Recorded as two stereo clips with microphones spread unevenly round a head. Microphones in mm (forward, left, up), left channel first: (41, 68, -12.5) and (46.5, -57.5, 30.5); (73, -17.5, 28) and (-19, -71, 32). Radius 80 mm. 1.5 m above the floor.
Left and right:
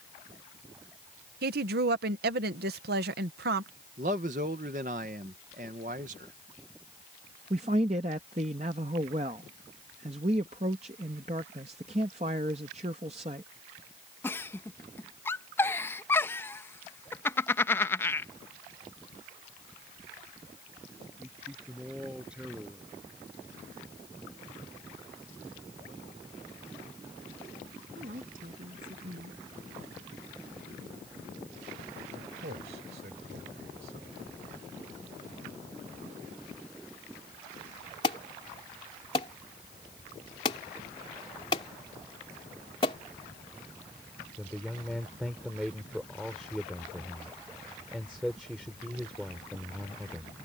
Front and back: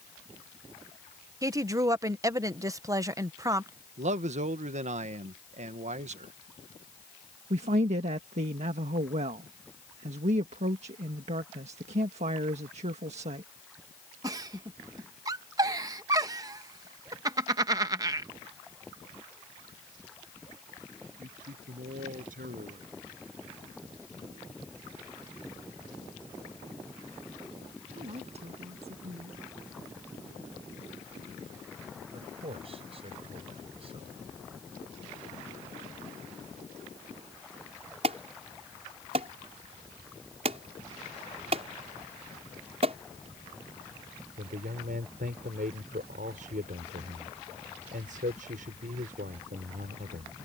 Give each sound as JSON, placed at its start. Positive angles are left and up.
{"t": 1.4, "sound": "a woman speaking", "azimuth_deg": -90}
{"t": 4.0, "sound": "a man speaking", "azimuth_deg": -135}
{"t": 7.5, "sound": "a man speaking", "azimuth_deg": -135}
{"t": 14.2, "sound": "a giggle", "azimuth_deg": -165}
{"t": 21.2, "sound": "a man speaking", "azimuth_deg": -170}
{"t": 27.9, "sound": "a woman speaking", "azimuth_deg": -125}
{"t": 32.1, "sound": "a man speaking", "azimuth_deg": -120}
{"t": 38.0, "sound": "an alarm", "azimuth_deg": 155}
{"t": 44.4, "sound": "a man speaking", "azimuth_deg": -170}